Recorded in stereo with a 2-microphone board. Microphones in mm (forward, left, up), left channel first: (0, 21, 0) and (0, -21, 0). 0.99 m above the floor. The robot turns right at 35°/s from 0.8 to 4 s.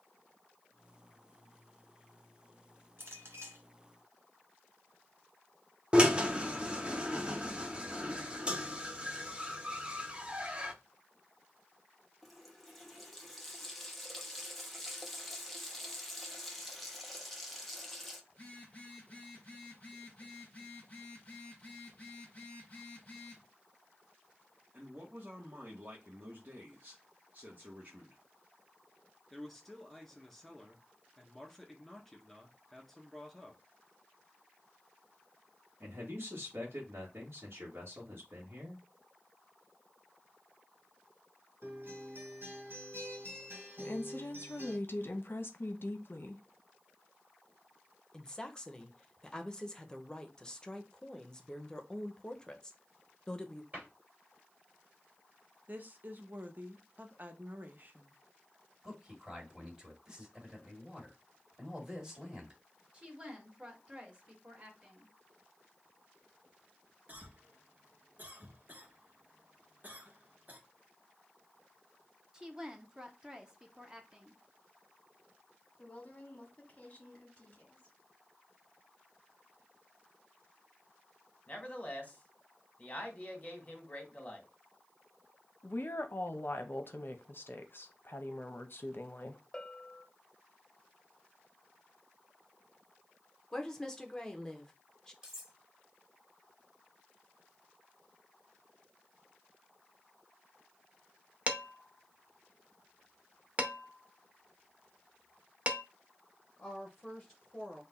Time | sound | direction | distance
3.0 | a clink | 70° right (ahead or behind) | 1.3 m
5.9 | a drill | 25° right (ahead or behind) | 0.7 m
12.2 | a running tap | 5° left (ahead or behind) | 0.8 m
18.3 | a phone buzzing | 30° left (ahead or behind) | 1.6 m
24.7 | a man speaking | 45° right (ahead or behind) | 1.0 m
29.3 | a man speaking | centre (ahead or behind) | 1.4 m
35.8 | a man speaking | 60° right (ahead or behind) | 1.2 m
41.6 | a guitar | 60° right (ahead or behind) | 1.7 m
43.8 | a woman speaking | 55° left (ahead or behind) | 0.7 m
48.1 | a woman speaking | 15° left (ahead or behind) | 0.7 m
53.7 | a cupboard door | 40° right (ahead or behind) | 2 m
55.7 | a woman speaking | 45° right (ahead or behind) | 0.8 m
58.8 | a man speaking | 15° right (ahead or behind) | 1.9 m
62.9 | a woman speaking | 25° right (ahead or behind) | 1.8 m
67.1 | a cough | 45° right (ahead or behind) | 1.0 m
72.3 | a woman speaking | 20° right (ahead or behind) | 0.6 m
75.8 | a woman speaking | 30° left (ahead or behind) | 1.4 m
81.5 | a man speaking | 30° left (ahead or behind) | 1.5 m
85.6 | a woman speaking | 55° left (ahead or behind) | 0.7 m
89.5 | a bell | 15° left (ahead or behind) | 0.5 m
93.5 | a woman speaking | 15° left (ahead or behind) | 0.8 m
95.2 | cutlery clinking | 15° right (ahead or behind) | 1.7 m
101.5 | dishes clattering | 30° right (ahead or behind) | 0.6 m
106.6 | a woman speaking | 5° left (ahead or behind) | 0.9 m